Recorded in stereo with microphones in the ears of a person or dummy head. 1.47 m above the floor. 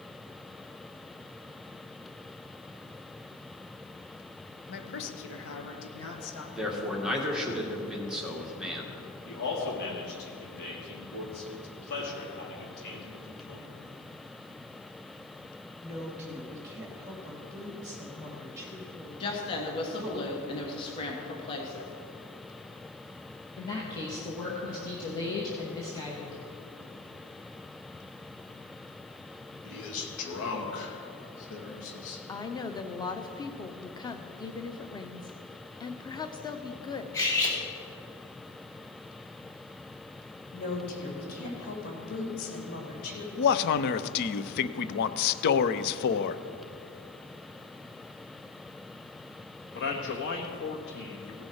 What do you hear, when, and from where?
4.7 s a man speaking: 50° left (ahead or behind), 1.1 m; by 6.4 s 85° left, 2 m
6.5 s a man speaking: 5° right (ahead or behind), 2.0 m
9.2 s a man speaking: 55° left (ahead or behind), 3.5 m
15.8 s a woman speaking: 20° right (ahead or behind), 3 m
19.2 s a woman speaking: 25° left (ahead or behind), 1.4 m
23.6 s a woman speaking: 20° left (ahead or behind), 1.4 m
29.6 s a man speaking: 70° left (ahead or behind), 2.5 m
32.3 s a woman speaking: 25° left (ahead or behind), 0.7 m
37.1 s cutlery clinking: 15° left (ahead or behind), 2 m
40.5 s a woman speaking: 80° left, 2.5 m
43.4 s a man speaking: 55° left (ahead or behind), 0.5 m
49.7 s a man speaking: 65° left (ahead or behind), 1.6 m